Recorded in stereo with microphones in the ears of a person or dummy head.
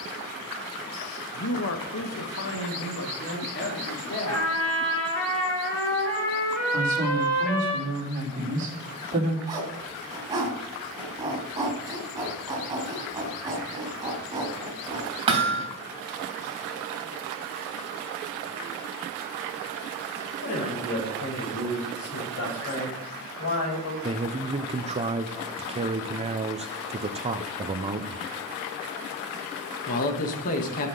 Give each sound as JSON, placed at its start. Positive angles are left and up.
{"t": 1.3, "sound": "a man speaking", "side_deg": 60, "distance_m": 1.1}
{"t": 4.3, "sound": "a trumpet", "side_deg": 10, "distance_m": 4.5}
{"t": 6.7, "sound": "a woman speaking", "side_deg": -45, "distance_m": 3.0}
{"t": 9.5, "sound": "a zipper", "side_deg": -25, "distance_m": 2.0}
{"t": 15.3, "sound": "hammering", "side_deg": -30, "distance_m": 3.0}
{"t": 20.4, "sound": "a man speaking", "side_deg": 55, "distance_m": 5.5}
{"t": 24.0, "sound": "a man speaking", "side_deg": -30, "distance_m": 0.6}
{"t": 29.9, "sound": "a man speaking", "side_deg": 45, "distance_m": 1.3}